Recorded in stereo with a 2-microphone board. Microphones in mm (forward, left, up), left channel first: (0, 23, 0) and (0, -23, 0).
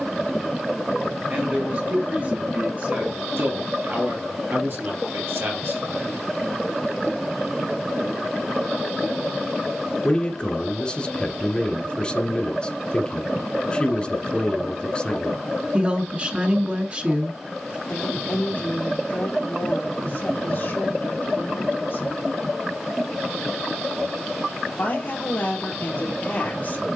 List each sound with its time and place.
1.3 s a man speaking: 40° right (ahead or behind), 2 m
3.4 s a man speaking: 55° right (ahead or behind), 2.5 m
10.0 s a man speaking: 20° left (ahead or behind), 1.3 m
15.7 s a woman speaking: 25° right (ahead or behind), 1.1 m
17.9 s a woman speaking: 40° left (ahead or behind), 4 m
24.7 s a woman speaking: 40° left (ahead or behind), 4 m